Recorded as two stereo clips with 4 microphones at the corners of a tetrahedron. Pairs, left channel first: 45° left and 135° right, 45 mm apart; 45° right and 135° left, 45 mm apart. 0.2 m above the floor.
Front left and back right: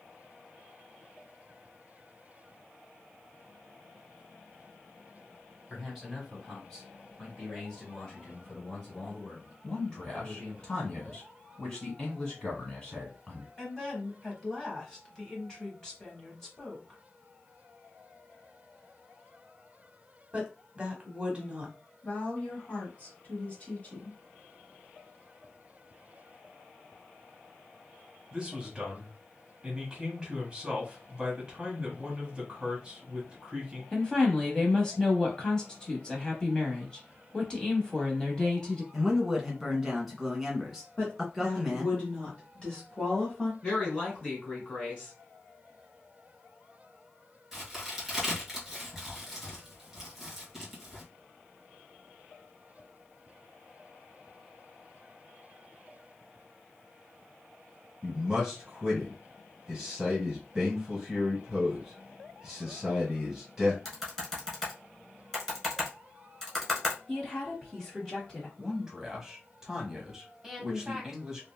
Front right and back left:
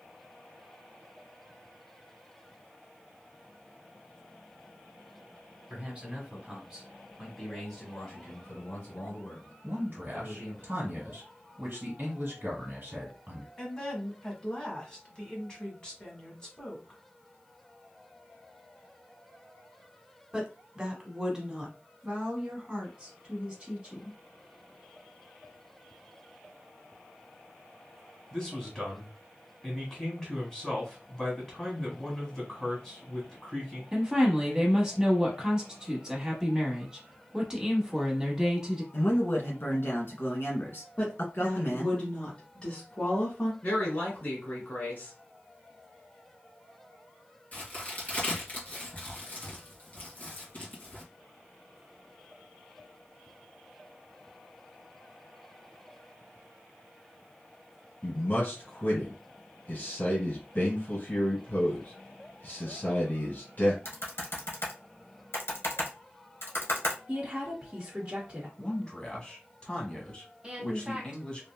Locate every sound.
5.7 s a man speaking: 150° left, 1.6 m; by 10.6 s 20° right, 2.5 m
9.6 s a man speaking: 115° left, 1.6 m
13.6 s a woman speaking: 10° right, 1.2 m
20.3 s a woman speaking: 170° right, 1.1 m
22.0 s a woman speaking: 75° left, 1.2 m
28.3 s a man speaking: 95° right, 1.4 m
33.9 s a woman speaking: 85° left, 1.0 m
38.9 s a man speaking: 40° right, 1.6 m
41.0 s a woman speaking: 5° right, 1.1 m
43.6 s a woman speaking: 10° right, 2 m
47.5 s a crack: 45° right, 2 m
58.0 s a man speaking: 45° right, 1.4 m
63.9 s typing on a keyboard: 35° right, 1.3 m
67.1 s a woman speaking: 100° left, 1.4 m
68.6 s a man speaking: 70° right, 1.0 m
70.4 s a woman speaking: 165° left, 1.1 m